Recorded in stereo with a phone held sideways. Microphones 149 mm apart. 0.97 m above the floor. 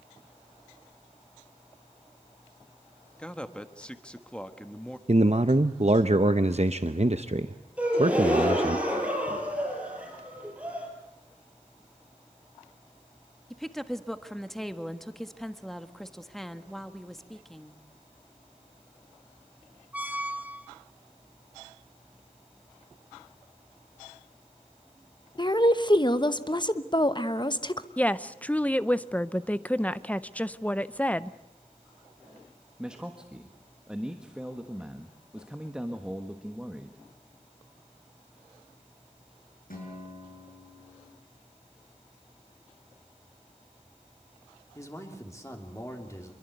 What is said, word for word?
Got up at six o'clock in the morning. In the modern, larger organization of industry, working hours are... He picked up his book from the table and took his pencil out of Crystal's hand while we were speaking. Barely feel those blessed bow arrows tickle. Yes, truly it whispered, but they could not catch just what it said. Meshkovsky, a neat, frail little man, was coming down the hall looking worried. His wife and son mourned his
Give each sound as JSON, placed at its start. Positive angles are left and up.
{"t": 3.2, "sound": "a man speaking", "side_deg": 5, "distance_m": 1.4}
{"t": 5.1, "sound": "a man speaking", "side_deg": -50, "distance_m": 0.7}
{"t": 7.8, "sound": "a gasp", "side_deg": -10, "distance_m": 4.0}
{"t": 13.5, "sound": "a woman speaking", "side_deg": 0, "distance_m": 1.3}
{"t": 19.9, "sound": "a squeak", "side_deg": -10, "distance_m": 0.7}
{"t": 25.4, "sound": "a woman speaking", "side_deg": 30, "distance_m": 0.9}
{"t": 28.0, "sound": "a woman speaking", "side_deg": 10, "distance_m": 0.5}
{"t": 32.8, "sound": "a man speaking", "side_deg": -5, "distance_m": 1.4}
{"t": 39.7, "sound": "a guitar", "side_deg": 85, "distance_m": 7.5}
{"t": 44.8, "sound": "a man speaking", "side_deg": 20, "distance_m": 3.0}